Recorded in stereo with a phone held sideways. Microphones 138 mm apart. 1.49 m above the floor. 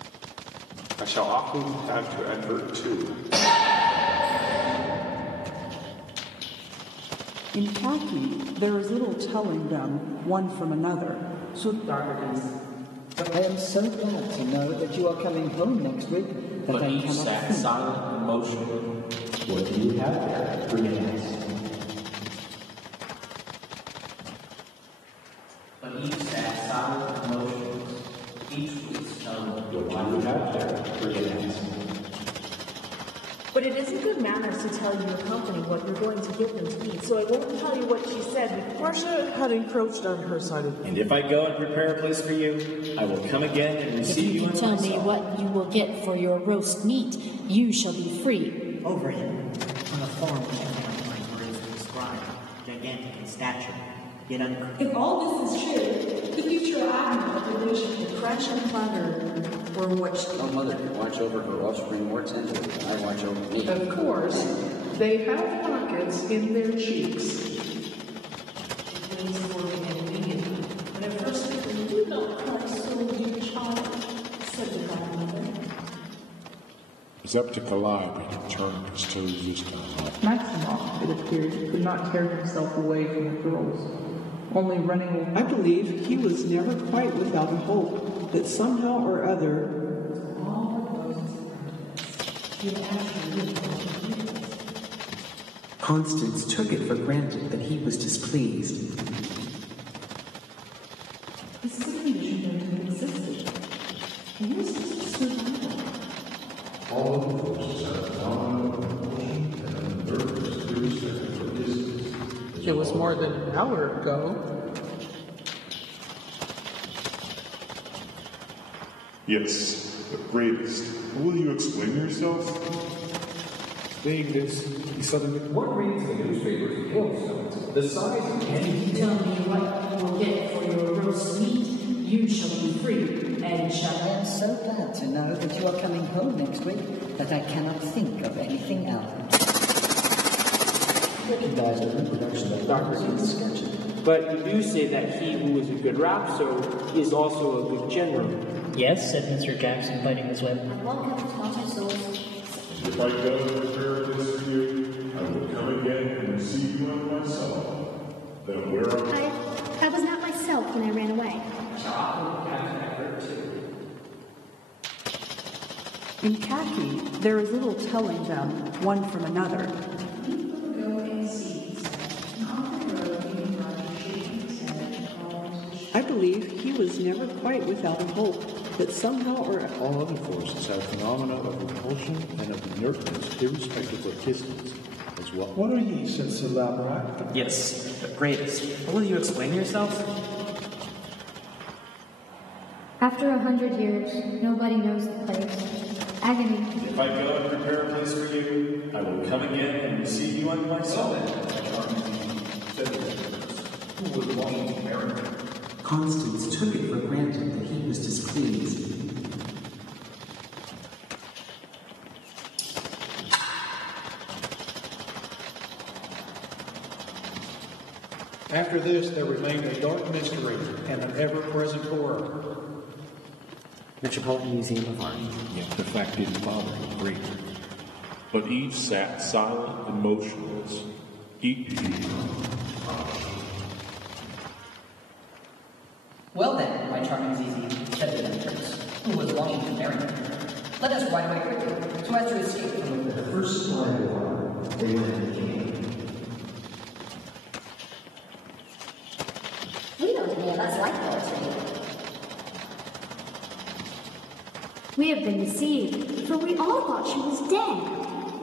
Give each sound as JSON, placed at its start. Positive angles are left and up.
{"t": 1.0, "sound": "a man speaking", "side_deg": -35, "distance_m": 1.1}
{"t": 3.3, "sound": "a shout", "side_deg": 5, "distance_m": 2.5}
{"t": 7.5, "sound": "a woman speaking", "side_deg": -35, "distance_m": 0.6}
{"t": 11.9, "sound": "a man speaking", "side_deg": -5, "distance_m": 2.5}
{"t": 13.3, "sound": "a man speaking", "side_deg": 60, "distance_m": 0.6}
{"t": 16.7, "sound": "a man speaking", "side_deg": -45, "distance_m": 1.3}
{"t": 19.5, "sound": "a man speaking", "side_deg": -45, "distance_m": 2.0}
{"t": 25.8, "sound": "a man speaking", "side_deg": 10, "distance_m": 5.5}
{"t": 29.7, "sound": "a man speaking", "side_deg": 5, "distance_m": 4.0}
{"t": 33.5, "sound": "a woman speaking", "side_deg": 70, "distance_m": 0.9}
{"t": 38.8, "sound": "a woman speaking", "side_deg": 25, "distance_m": 0.6}
{"t": 40.8, "sound": "a man speaking", "side_deg": -75, "distance_m": 1.0}
{"t": 44.1, "sound": "a woman speaking", "side_deg": -50, "distance_m": 0.5}
{"t": 48.8, "sound": "a man speaking", "side_deg": -75, "distance_m": 1.7}
{"t": 54.8, "sound": "a woman speaking", "side_deg": 45, "distance_m": 4.5}
{"t": 58.0, "sound": "a woman speaking", "side_deg": -45, "distance_m": 2.0}
{"t": 60.4, "sound": "a man speaking", "side_deg": -40, "distance_m": 1.1}
{"t": 63.7, "sound": "a woman speaking", "side_deg": -15, "distance_m": 2.0}
{"t": 68.9, "sound": "a woman speaking", "side_deg": -70, "distance_m": 5.5}
{"t": 71.9, "sound": "a woman speaking", "side_deg": -45, "distance_m": 3.0}
{"t": 77.2, "sound": "a man speaking", "side_deg": -60, "distance_m": 0.5}
{"t": 80.2, "sound": "a woman speaking", "side_deg": -35, "distance_m": 0.7}
{"t": 85.3, "sound": "a woman speaking", "side_deg": 55, "distance_m": 0.9}
{"t": 90.1, "sound": "a woman speaking", "side_deg": -50, "distance_m": 4.5}
{"t": 95.8, "sound": "a woman speaking", "side_deg": 15, "distance_m": 1.2}
{"t": 101.6, "sound": "a woman speaking", "side_deg": -50, "distance_m": 1.5}
{"t": 106.9, "sound": "a man speaking", "side_deg": -70, "distance_m": 5.0}
{"t": 112.7, "sound": "a woman speaking", "side_deg": -30, "distance_m": 0.8}
{"t": 119.3, "sound": "a man speaking", "side_deg": -80, "distance_m": 1.0}
{"t": 124.0, "sound": "a man speaking", "side_deg": 70, "distance_m": 0.9}
{"t": 125.5, "sound": "a man speaking", "side_deg": 20, "distance_m": 2.0}
{"t": 128.4, "sound": "a woman speaking", "side_deg": -55, "distance_m": 2.5}
{"t": 134.0, "sound": "a man speaking", "side_deg": 80, "distance_m": 1.0}
{"t": 139.3, "sound": "typing on a keyboard", "side_deg": 25, "distance_m": 0.5}
{"t": 141.2, "sound": "a man speaking", "side_deg": 50, "distance_m": 1.5}
{"t": 142.7, "sound": "a man speaking", "side_deg": 50, "distance_m": 1.1}
{"t": 148.8, "sound": "a man speaking", "side_deg": 65, "distance_m": 0.8}
{"t": 150.7, "sound": "a woman speaking", "side_deg": -40, "distance_m": 0.9}
{"t": 152.7, "sound": "a man speaking", "side_deg": -35, "distance_m": 3.0}
{"t": 159.1, "sound": "a woman speaking", "side_deg": -80, "distance_m": 0.7}
{"t": 161.7, "sound": "a man speaking", "side_deg": -20, "distance_m": 4.5}
{"t": 166.2, "sound": "a woman speaking", "side_deg": -15, "distance_m": 0.7}
{"t": 170.1, "sound": "a woman speaking", "side_deg": -75, "distance_m": 5.5}
{"t": 175.9, "sound": "a woman speaking", "side_deg": 85, "distance_m": 0.5}
{"t": 179.8, "sound": "a man speaking", "side_deg": 65, "distance_m": 0.6}
{"t": 185.6, "sound": "a man speaking", "side_deg": -50, "distance_m": 1.2}
{"t": 187.3, "sound": "a man speaking", "side_deg": -20, "distance_m": 1.3}
{"t": 193.0, "sound": "a woman speaking", "side_deg": -25, "distance_m": 1.3}
{"t": 196.7, "sound": "a man speaking", "side_deg": -75, "distance_m": 2.5}
{"t": 200.8, "sound": "a man speaking", "side_deg": -85, "distance_m": 4.5}
{"t": 205.8, "sound": "a woman speaking", "side_deg": -40, "distance_m": 4.0}
{"t": 212.6, "sound": "a pop", "side_deg": 45, "distance_m": 2.0}
{"t": 218.5, "sound": "a man speaking", "side_deg": 60, "distance_m": 1.1}
{"t": 224.0, "sound": "a man speaking", "side_deg": -15, "distance_m": 0.8}
{"t": 225.5, "sound": "a man speaking", "side_deg": -70, "distance_m": 0.7}
{"t": 228.3, "sound": "a man speaking", "side_deg": -75, "distance_m": 0.7}
{"t": 231.7, "sound": "a man speaking", "side_deg": -70, "distance_m": 5.0}
{"t": 236.3, "sound": "a man speaking", "side_deg": -50, "distance_m": 4.0}
{"t": 243.1, "sound": "a man speaking", "side_deg": -20, "distance_m": 5.0}
{"t": 250.0, "sound": "a woman speaking", "side_deg": -75, "distance_m": 2.5}
{"t": 255.0, "sound": "a woman speaking", "side_deg": -15, "distance_m": 1.5}